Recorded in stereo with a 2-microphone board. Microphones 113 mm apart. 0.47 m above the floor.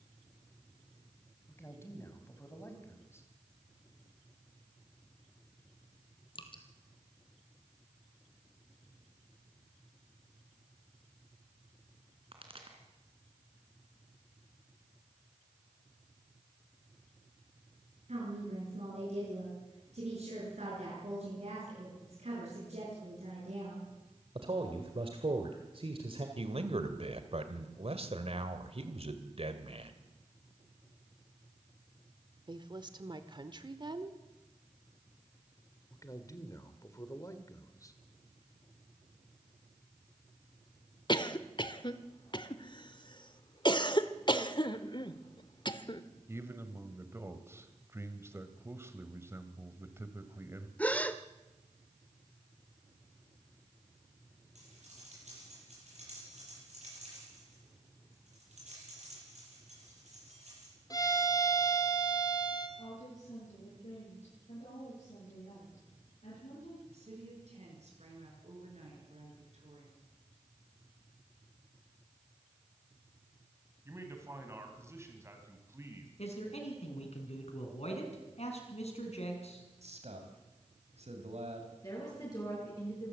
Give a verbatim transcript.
What can I do now before the light comes? I'll need to run small A W to be sure the side of that bulging basket with its cover suggestively tied down. A tall youth rushed forward, seized his hat. He lingered a bit, but in less than an hour he was a dead man. Faithless to my country, then? What can I do now before the light goes? Even among adults, dreams that closely resemble the typically empty. August Sunday it rained, and all of Sunday night. At one point, the city of tents sprang up overnight around Victoria. You may define our positions as you please. Is there anything we can do to avoid it? Asked Mister Jenks. Stop, said the lad. There was the door at the end of the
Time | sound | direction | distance
1.5 | a man speaking | 20° left (ahead or behind) | 3.5 m
6.3 | dripping | 45° left (ahead or behind) | 2 m
12.3 | a pop | 50° right (ahead or behind) | 3.5 m
18.1 | a woman speaking | 70° right (ahead or behind) | 8 m
24.4 | a man speaking | 50° right (ahead or behind) | 1.8 m
26.4 | a man speaking | 60° right (ahead or behind) | 2 m
32.5 | a woman speaking | 40° right (ahead or behind) | 1.2 m
35.9 | a man speaking | 30° left (ahead or behind) | 1.9 m
41.1 | a cough | 40° left (ahead or behind) | 1.1 m
46.3 | a man speaking | 20° right (ahead or behind) | 2.0 m
50.8 | a gasp | 10° left (ahead or behind) | 1.0 m
54.5 | cutlery clinking | 75° right (ahead or behind) | 9.5 m
60.9 | a violin | 30° left (ahead or behind) | 2.5 m
62.8 | a woman speaking | 85° left | 9 m
66.9 | a woman speaking | 70° right (ahead or behind) | 8.5 m
73.8 | a man speaking | 25° right (ahead or behind) | 3.5 m
76.2 | a man speaking | 65° left (ahead or behind) | 4.5 m
79.8 | a man speaking | 70° right (ahead or behind) | 3 m
81.8 | a woman speaking | 35° left (ahead or behind) | 8.5 m